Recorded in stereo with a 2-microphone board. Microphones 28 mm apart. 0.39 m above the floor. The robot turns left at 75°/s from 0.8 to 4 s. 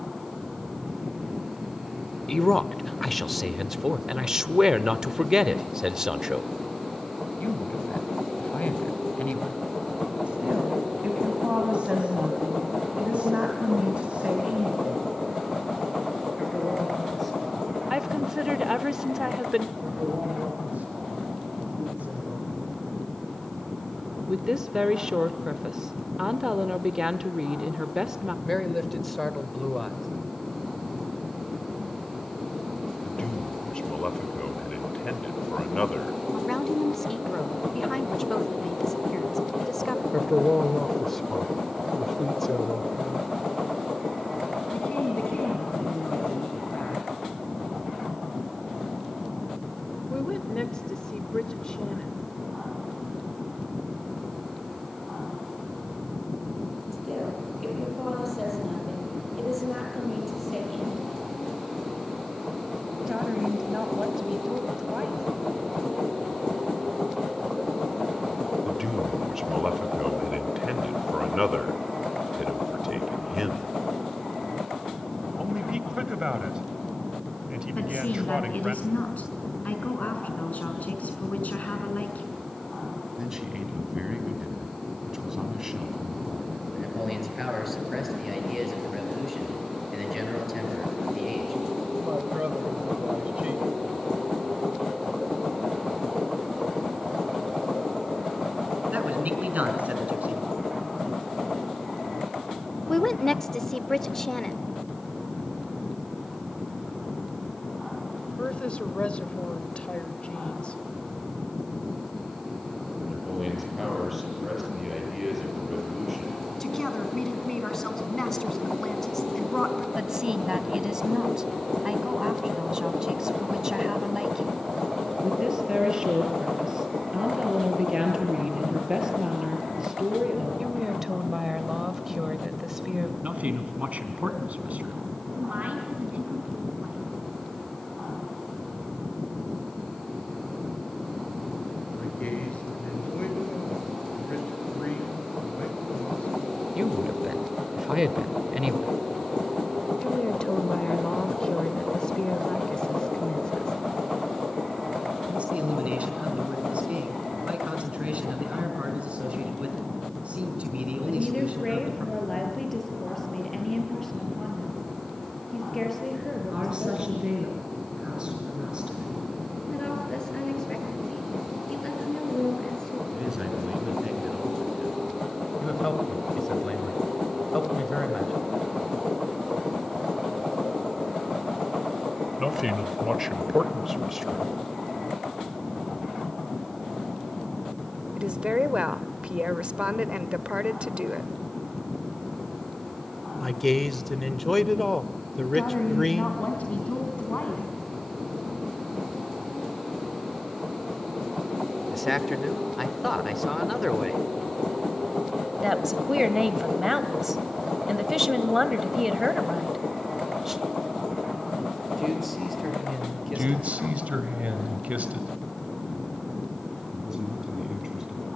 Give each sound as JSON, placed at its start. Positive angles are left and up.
{"t": 2.3, "sound": "a man speaking", "side_deg": 25, "distance_m": 0.8}
{"t": 7.4, "sound": "a man speaking", "side_deg": 65, "distance_m": 2.0}
{"t": 10.3, "sound": "a woman speaking", "side_deg": -45, "distance_m": 3.5}
{"t": 16.4, "sound": "a man speaking", "side_deg": 0, "distance_m": 7.0}
{"t": 17.9, "sound": "a woman speaking", "side_deg": -20, "distance_m": 0.8}
{"t": 19.8, "sound": "a man speaking", "side_deg": -55, "distance_m": 8.0}
{"t": 24.3, "sound": "a woman speaking", "side_deg": -20, "distance_m": 0.9}
{"t": 28.4, "sound": "a man speaking", "side_deg": 10, "distance_m": 1.4}
{"t": 33.0, "sound": "a man speaking", "side_deg": 35, "distance_m": 1.2}
{"t": 36.3, "sound": "a woman speaking", "side_deg": 15, "distance_m": 0.9}
{"t": 40.1, "sound": "a man speaking", "side_deg": 15, "distance_m": 1.2}
{"t": 44.7, "sound": "a woman speaking", "side_deg": 65, "distance_m": 3.5}
{"t": 50.1, "sound": "a woman speaking", "side_deg": 35, "distance_m": 1.2}
{"t": 56.9, "sound": "a woman speaking", "side_deg": 0, "distance_m": 9.5}
{"t": 63.1, "sound": "a woman speaking", "side_deg": -25, "distance_m": 1.9}
{"t": 68.7, "sound": "a man speaking", "side_deg": -10, "distance_m": 1.3}
{"t": 75.4, "sound": "a man speaking", "side_deg": -30, "distance_m": 1.9}
{"t": 77.8, "sound": "a woman speaking", "side_deg": 70, "distance_m": 5.5}
{"t": 83.2, "sound": "a man speaking", "side_deg": -20, "distance_m": 3.5}
{"t": 86.7, "sound": "a man speaking", "side_deg": 0, "distance_m": 8.0}
{"t": 92.0, "sound": "a woman speaking", "side_deg": -50, "distance_m": 2.0}
{"t": 98.9, "sound": "a man speaking", "side_deg": -70, "distance_m": 5.0}
{"t": 102.9, "sound": "a woman speaking", "side_deg": 20, "distance_m": 0.9}
{"t": 108.4, "sound": "a woman speaking", "side_deg": 50, "distance_m": 1.7}
{"t": 113.0, "sound": "a man speaking", "side_deg": -5, "distance_m": 10.0}
{"t": 116.6, "sound": "a woman speaking", "side_deg": 15, "distance_m": 3.5}
{"t": 120.0, "sound": "a woman speaking", "side_deg": -25, "distance_m": 2.5}
{"t": 125.2, "sound": "a woman speaking", "side_deg": -25, "distance_m": 7.5}
{"t": 130.6, "sound": "a woman speaking", "side_deg": -15, "distance_m": 1.8}
{"t": 133.2, "sound": "a man speaking", "side_deg": -60, "distance_m": 3.0}
{"t": 135.3, "sound": "a woman speaking", "side_deg": -70, "distance_m": 4.5}
{"t": 141.9, "sound": "a man speaking", "side_deg": 55, "distance_m": 5.5}
{"t": 146.8, "sound": "a man speaking", "side_deg": -15, "distance_m": 1.2}
{"t": 150.0, "sound": "a woman speaking", "side_deg": 35, "distance_m": 1.1}
{"t": 155.3, "sound": "a man speaking", "side_deg": -50, "distance_m": 4.0}
{"t": 161.1, "sound": "a woman speaking", "side_deg": 10, "distance_m": 6.5}
{"t": 166.5, "sound": "a woman speaking", "side_deg": -35, "distance_m": 5.0}
{"t": 169.7, "sound": "a woman speaking", "side_deg": 25, "distance_m": 9.0}
{"t": 173.1, "sound": "a man speaking", "side_deg": -20, "distance_m": 5.5}
{"t": 175.6, "sound": "a man speaking", "side_deg": 20, "distance_m": 2.5}
{"t": 182.4, "sound": "a man speaking", "side_deg": -10, "distance_m": 1.5}
{"t": 188.2, "sound": "a woman speaking", "side_deg": -40, "distance_m": 1.0}
{"t": 193.4, "sound": "a man speaking", "side_deg": 10, "distance_m": 0.9}
{"t": 195.5, "sound": "a woman speaking", "side_deg": 60, "distance_m": 2.5}
{"t": 201.9, "sound": "a man speaking", "side_deg": 5, "distance_m": 0.8}
{"t": 205.6, "sound": "a woman speaking", "side_deg": -15, "distance_m": 1.7}
{"t": 212.0, "sound": "a man speaking", "side_deg": -5, "distance_m": 7.0}
{"t": 213.3, "sound": "a man speaking", "side_deg": -60, "distance_m": 1.6}
{"t": 216.9, "sound": "a man speaking", "side_deg": -20, "distance_m": 3.0}